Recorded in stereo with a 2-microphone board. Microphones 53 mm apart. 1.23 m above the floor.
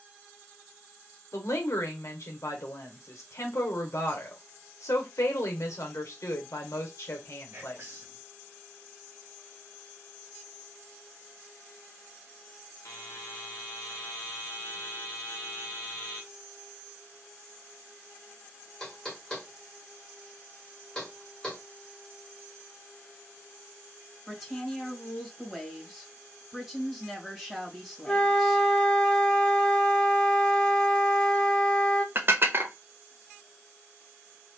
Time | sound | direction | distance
1.3 | a woman speaking | 65° left (ahead or behind) | 1.2 m
7.5 | whispering | 55° right (ahead or behind) | 1.3 m
12.8 | a buzzer | 75° left (ahead or behind) | 0.9 m
18.8 | knocking | 15° left (ahead or behind) | 1.7 m
24.3 | a woman speaking | centre (ahead or behind) | 1.8 m
28.1 | a flute | 20° left (ahead or behind) | 0.9 m
32.1 | dishes clattering | 40° right (ahead or behind) | 0.5 m